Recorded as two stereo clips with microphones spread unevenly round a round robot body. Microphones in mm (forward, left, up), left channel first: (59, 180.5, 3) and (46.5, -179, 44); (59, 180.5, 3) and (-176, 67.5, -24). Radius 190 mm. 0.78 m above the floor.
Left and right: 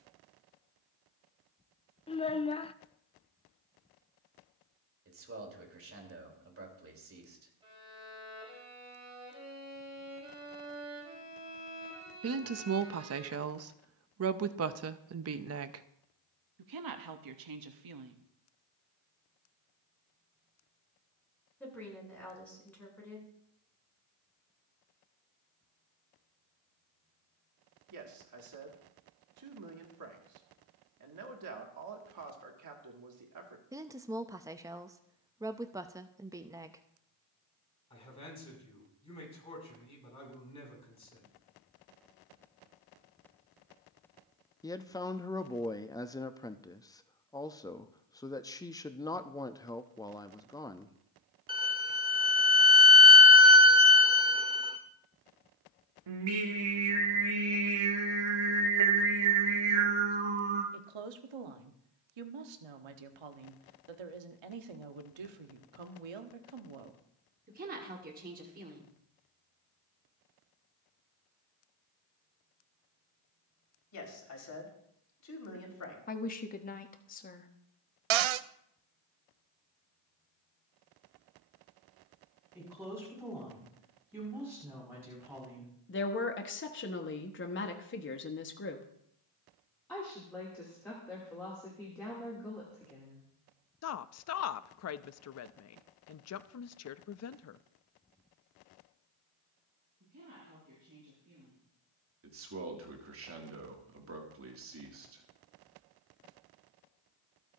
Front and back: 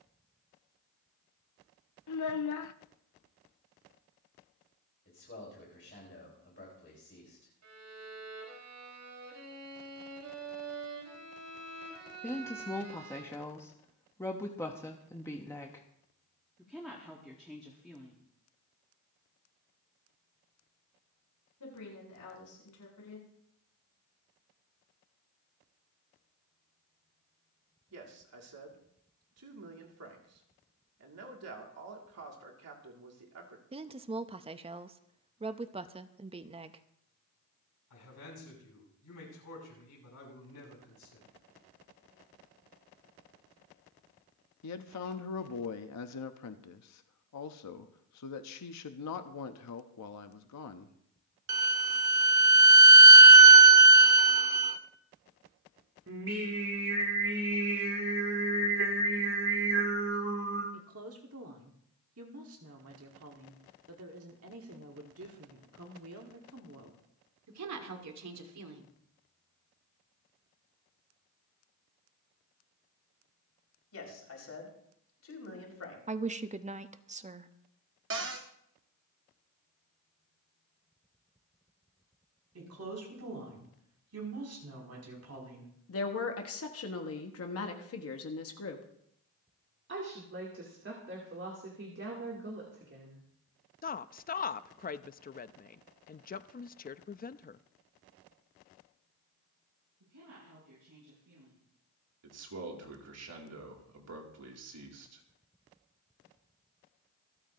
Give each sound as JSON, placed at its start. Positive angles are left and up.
{"t": 2.1, "sound": "a child speaking", "azimuth_deg": 15, "distance_m": 0.7}
{"t": 5.0, "sound": "a man speaking", "azimuth_deg": -40, "distance_m": 4.0}
{"t": 7.6, "sound": "a violin", "azimuth_deg": -170, "distance_m": 4.5}
{"t": 12.2, "sound": "a woman speaking", "azimuth_deg": -60, "distance_m": 0.7}
{"t": 16.6, "sound": "a woman speaking", "azimuth_deg": -65, "distance_m": 1.1}
{"t": 21.6, "sound": "a woman speaking", "azimuth_deg": 5, "distance_m": 8.5}
{"t": 27.9, "sound": "a man speaking", "azimuth_deg": -135, "distance_m": 2.0}
{"t": 33.7, "sound": "a woman speaking", "azimuth_deg": -175, "distance_m": 0.5}
{"t": 37.9, "sound": "a man speaking", "azimuth_deg": 15, "distance_m": 6.5}
{"t": 44.6, "sound": "a man speaking", "azimuth_deg": 15, "distance_m": 0.7}
{"t": 51.5, "sound": "a violin", "azimuth_deg": -170, "distance_m": 0.8}
{"t": 56.1, "sound": "singing", "azimuth_deg": -105, "distance_m": 2.5}
{"t": 60.7, "sound": "a woman speaking", "azimuth_deg": -105, "distance_m": 1.4}
{"t": 67.5, "sound": "a woman speaking", "azimuth_deg": -160, "distance_m": 1.8}
{"t": 73.9, "sound": "a man speaking", "azimuth_deg": 45, "distance_m": 5.0}
{"t": 76.1, "sound": "a woman speaking", "azimuth_deg": 150, "distance_m": 0.9}
{"t": 78.1, "sound": "a cupboard door", "azimuth_deg": -100, "distance_m": 0.6}
{"t": 82.5, "sound": "a woman speaking", "azimuth_deg": -175, "distance_m": 6.0}
{"t": 85.9, "sound": "a woman speaking", "azimuth_deg": 45, "distance_m": 1.4}
{"t": 89.9, "sound": "a woman speaking", "azimuth_deg": 170, "distance_m": 2.5}
{"t": 93.8, "sound": "a woman speaking", "azimuth_deg": 80, "distance_m": 0.5}
{"t": 100.0, "sound": "a woman speaking", "azimuth_deg": -160, "distance_m": 8.5}
{"t": 102.2, "sound": "a man speaking", "azimuth_deg": -150, "distance_m": 2.5}